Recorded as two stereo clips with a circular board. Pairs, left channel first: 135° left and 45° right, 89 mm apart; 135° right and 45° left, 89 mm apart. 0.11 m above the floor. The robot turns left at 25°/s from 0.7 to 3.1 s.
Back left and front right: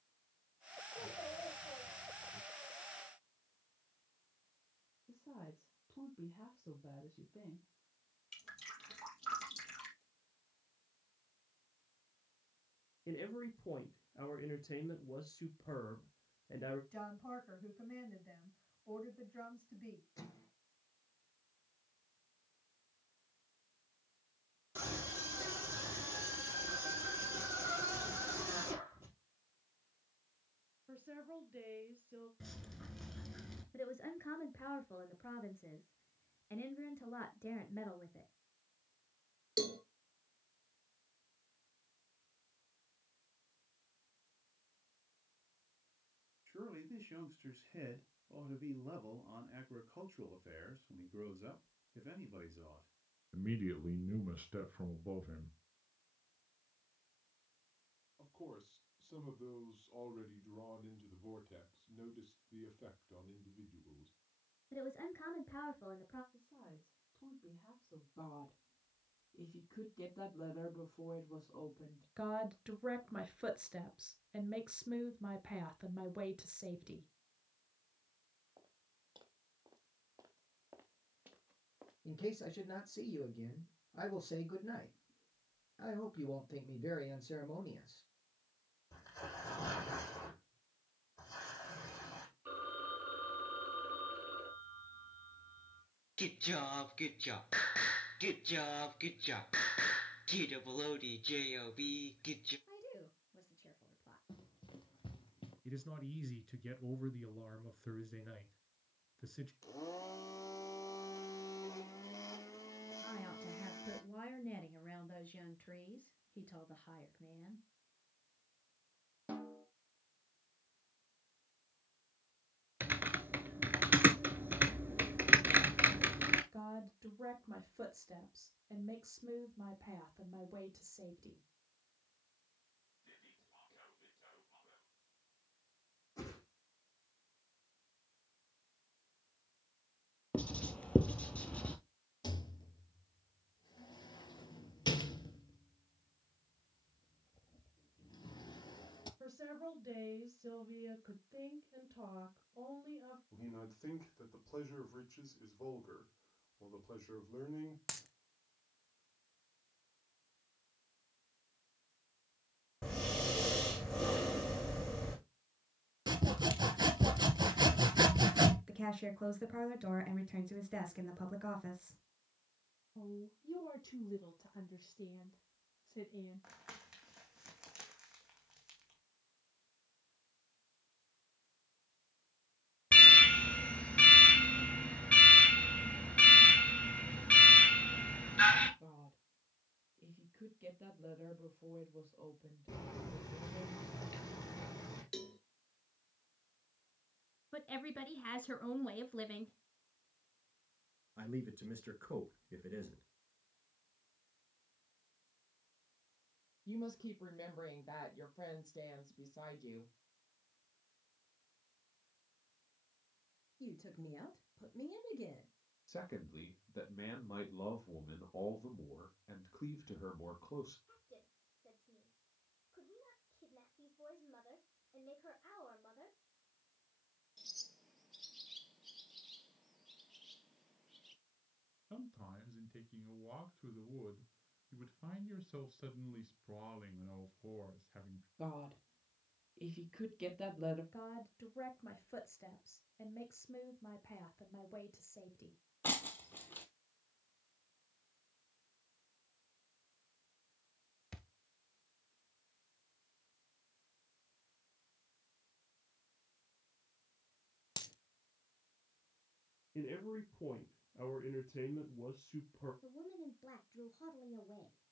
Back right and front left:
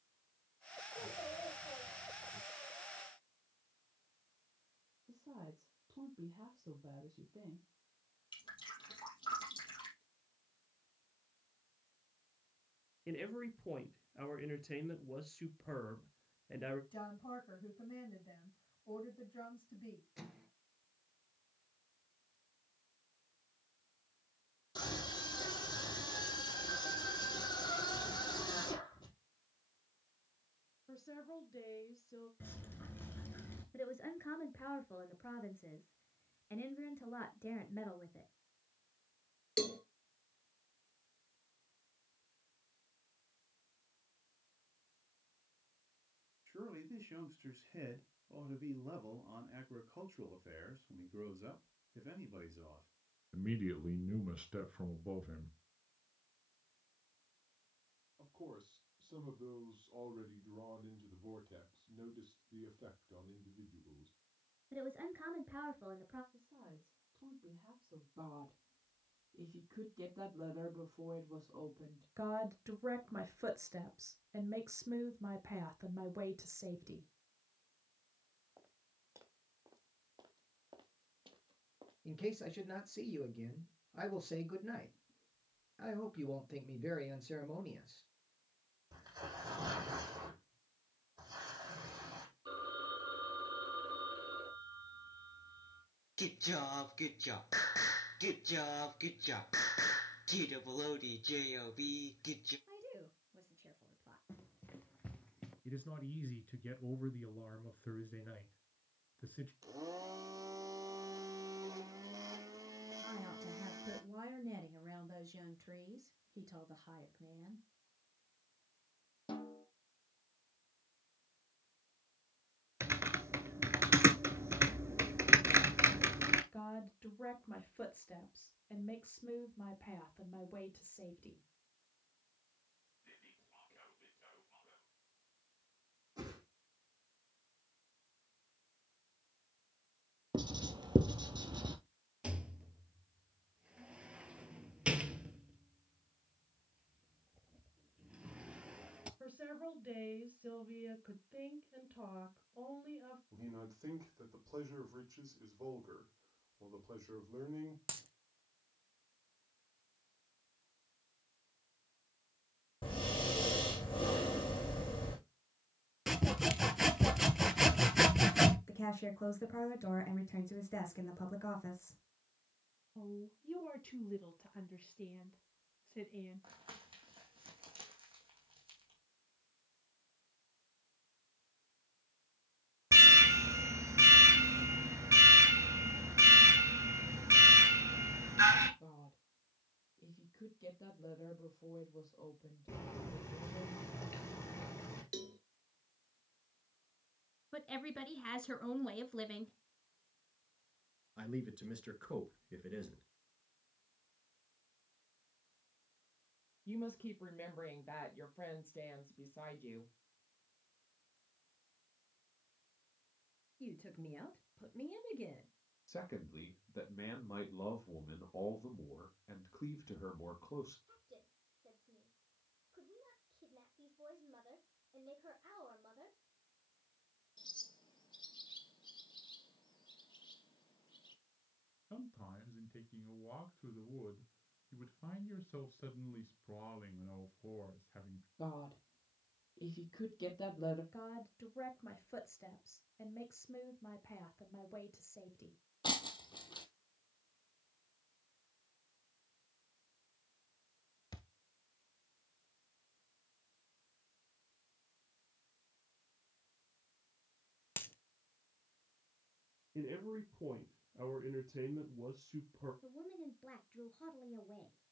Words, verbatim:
Besides, 'twon't be half so bad as you think. In every point, our entertainment was superb, and our John Parker, who commanded them, ordered the drums to beat. For several days, silk. But it was uncommon powerful in the provinces, and Inver and Talat daren't meddle with it. Surely this youngster's head ought to be level on agricultural affairs when he grows up, if anybody's ought. Immediately Numa stepped from above him. Of course, some of those already drawn into the vortex noticed the effect on individuals. But it was uncommon powerful in the pro- Besides, 'twon't be half so God. If he could get that letter before it was opened. God, direct my footsteps, and make smooth my path and my way to safety. In case I should not see you again, I will say good night. I hope you won't think me very unceremonious. Good job, good job. Good job, good job. T double O D J O B, good job. I do, was the cheerful reply. It is not easy to get over the alarm of Thursday night. The situation. I ought to have put wire netting around those young trees, he told the hired man. God, direct my footsteps, and make smooth my path and my way to safety. For several days, Sylvia could think and talk only of... Will he not think that the pleasure of riches is vulgar, while the pleasure of learning... The cashier closed the parlor door and returned to his desk in the public office. Oh, you are too little to understand, said Anne. God, if he could get that letter before it was opened. But everybody has her own way of living. I leave it to Mister Cope if it isn't. You must keep remembering that your friend stands beside you. You took me out, put me in again. Secondly, that man might love woman all the more and cleave to her more closely. Captain, said Smee, could we not kidnap these boys' mother and make her our mother? Sometimes, in taking a walk through the wood, you would find yourself suddenly sprawling on all fours, having... God, if he could get that letter... God, direct my footsteps, and make smooth my path and my way to safety. In every point, our entertainment was superb. The woman in black drew haughtily away.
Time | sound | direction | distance
0.9 | a child speaking | 175° right | 3 m
5.1 | a woman speaking | 80° left | 2 m
8.3 | dripping | 145° right | 3.5 m
13.1 | a man speaking | 140° left | 1.6 m
16.9 | a woman speaking | 145° right | 5 m
20.2 | a microwave | 130° left | 1.7 m
24.8 | a scream | 105° right | 4 m
30.9 | a woman speaking | 105° right | 1.6 m
32.4 | dripping | 140° right | 1.5 m
33.7 | a woman speaking | straight behind | 1.4 m
39.6 | a cowbell | 55° right | 1.3 m
46.5 | a man speaking | straight ahead | 1.7 m
53.3 | a man speaking | 15° right | 1.2 m
58.2 | a man speaking | 50° left | 3 m
64.7 | a woman speaking | 100° left | 1.3 m
66.3 | a woman speaking | 65° left | 4.5 m
68.2 | a woman speaking | 95° left | 5 m
72.2 | a woman speaking | 25° left | 1.4 m
78.6 | footsteps | 25° right | 1.6 m
82.0 | a man speaking | 130° left | 2 m
88.9 | tearing paper | 85° left | 5.5 m
92.5 | a phone ringing | 20° left | 2.0 m
96.2 | singing | 155° right | 0.6 m
102.7 | a woman speaking | 95° left | 1.7 m
104.3 | running footsteps | 160° left | 1.8 m
105.7 | a man speaking | 145° right | 1.3 m
109.6 | a blender | 90° left | 0.7 m
113.0 | a woman speaking | 70° left | 2 m
119.3 | a snare drum | 115° right | 1.4 m
122.8 | typing on a keyboard | 5° left | 0.6 m
126.5 | a woman speaking | 70° right | 2.5 m
133.0 | whispering | 165° left | 2.5 m
136.2 | a whoosh | 85° left | 4 m
140.3 | writing | 65° left | 0.9 m
142.2 | a rattle | 120° left | 0.5 m
149.2 | a woman speaking | 20° right | 2 m
153.3 | a man speaking | 90° left | 5 m
157.9 | a dropped coin | 50° left | 0.9 m
162.8 | breathing | 140° right | 5 m
166.1 | sawing | 40° right | 0.9 m
168.7 | a woman speaking | 120° right | 1.9 m
172.9 | a woman speaking | 155° left | 2 m
176.4 | crumpling | 40° left | 1.9 m
182.9 | an alarm | 70° left | 1.0 m
188.8 | a woman speaking | 105° right | 2.5 m
192.7 | boiling | 175° left | 3 m
195.1 | a cowbell | 55° left | 0.7 m
197.5 | a woman speaking | 170° left | 1.1 m
201.2 | a man speaking | 20° right | 1.7 m
206.7 | a woman speaking | 165° left | 2.5 m
213.6 | a woman speaking | 160° left | 1.7 m
215.9 | a man speaking | straight behind | 2.5 m
220.9 | a woman speaking | 70° left | 5 m
227.4 | a bird | 135° right | 0.7 m
231.9 | a man speaking | 110° right | 1.7 m
238.4 | a woman speaking | 125° right | 2.5 m
240.9 | a woman speaking | straight behind | 1.7 m
245.8 | breaking glass | 155° right | 0.8 m
251.1 | a thud | 145° right | 0.8 m
257.8 | a dropped coin | 160° left | 0.5 m
259.8 | a man speaking | 85° left | 1.8 m
262.8 | a woman speaking | 155° left | 1.6 m